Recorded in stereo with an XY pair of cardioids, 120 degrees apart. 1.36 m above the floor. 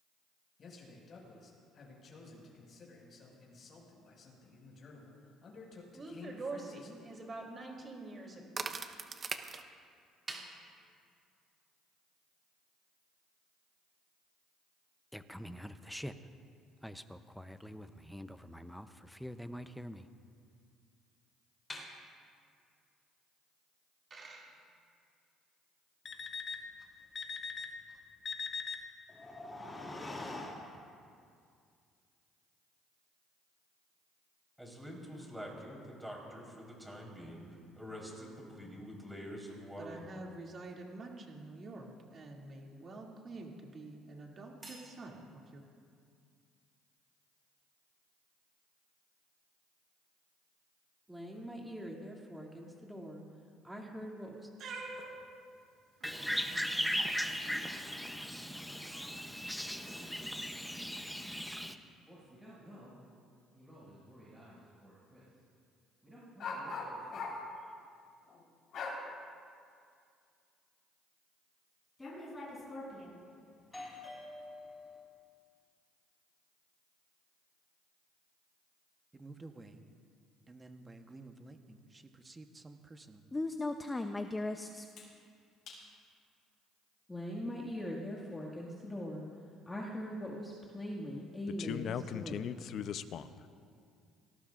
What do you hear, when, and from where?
0.6 s a man speaking: 40° left, 6 m
5.9 s a woman speaking: 30° right, 3 m
8.6 s a crack: 30° right, 0.9 m
10.3 s a snare drum: 25° right, 2.5 m
15.1 s a man speaking: straight ahead, 0.7 m
21.7 s a snare drum: 15° left, 3.5 m
24.1 s a dropped coin: 30° right, 4.5 m
26.1 s an alarm clock: 45° left, 1.3 m
29.1 s a whoosh: 15° left, 2.5 m
34.6 s a man speaking: 5° right, 4 m
39.8 s a woman speaking: 40° right, 2.5 m
44.6 s breaking glass: 25° right, 8 m
51.1 s a woman speaking: 10° right, 2.5 m
54.6 s a cat meowing: 60° right, 4 m
56.0 s a bird: straight ahead, 0.8 m
62.1 s a man speaking: 5° right, 6.5 m
66.4 s a dog barking: 55° left, 4 m
72.0 s a woman speaking: 15° left, 7.5 m
73.6 s a doorbell: 15° left, 5 m
79.1 s a man speaking: 20° right, 1.1 m
83.3 s a woman speaking: 15° left, 0.7 m
85.0 s a finger snap: 55° left, 7 m
87.1 s a woman speaking: 15° left, 2 m
91.5 s a man speaking: 60° left, 0.7 m